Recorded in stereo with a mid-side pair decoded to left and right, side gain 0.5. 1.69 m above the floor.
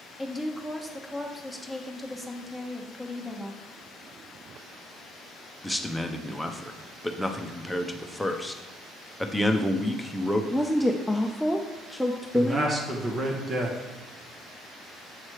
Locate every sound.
0.2 s a woman speaking: 5° right, 1.1 m
5.6 s a man speaking: 5° left, 0.8 m
10.5 s a woman speaking: 5° left, 0.5 m
12.3 s a man speaking: 40° right, 1.2 m